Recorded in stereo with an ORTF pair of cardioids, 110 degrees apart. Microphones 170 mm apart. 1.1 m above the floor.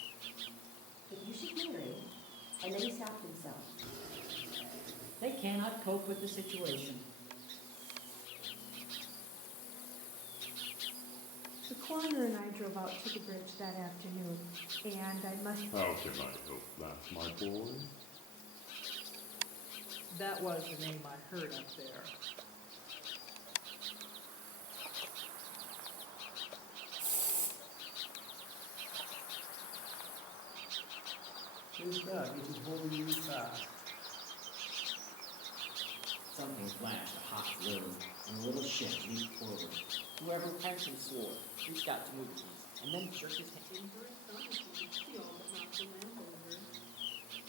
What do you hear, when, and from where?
1.1 s a woman speaking: 5° left, 2.0 m
3.8 s writing: 55° right, 3 m
5.2 s a man speaking: 50° right, 1.3 m
11.7 s a woman speaking: 15° right, 1.1 m
15.7 s a man speaking: 30° left, 0.8 m
20.1 s a woman speaking: 10° left, 1.3 m
27.0 s a hiss: 45° right, 1.4 m
31.8 s a man speaking: 5° left, 1.9 m
33.1 s a dropped coin: 5° right, 1.7 m
36.3 s a man speaking: 35° right, 1.7 m
40.6 s a man speaking: 35° right, 0.9 m
43.7 s a woman speaking: 20° right, 2.5 m